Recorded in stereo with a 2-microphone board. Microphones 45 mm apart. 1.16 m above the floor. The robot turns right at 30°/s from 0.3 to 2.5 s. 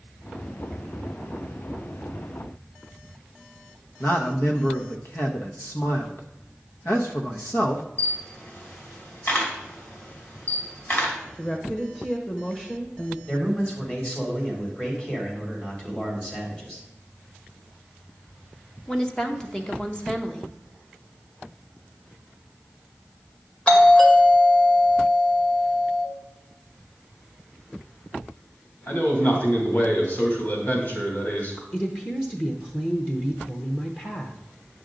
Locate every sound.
4.0 s a man speaking: 55° left (ahead or behind), 0.9 m
8.0 s a camera shutter: 55° left (ahead or behind), 2.5 m
11.4 s a woman speaking: 35° left (ahead or behind), 1.0 m
13.3 s a man speaking: 30° left (ahead or behind), 3 m
18.9 s a woman speaking: 15° left (ahead or behind), 0.9 m
23.7 s a doorbell: 25° left (ahead or behind), 1.9 m
28.9 s a man speaking: 55° left (ahead or behind), 2.5 m
31.7 s a woman speaking: 40° left (ahead or behind), 0.7 m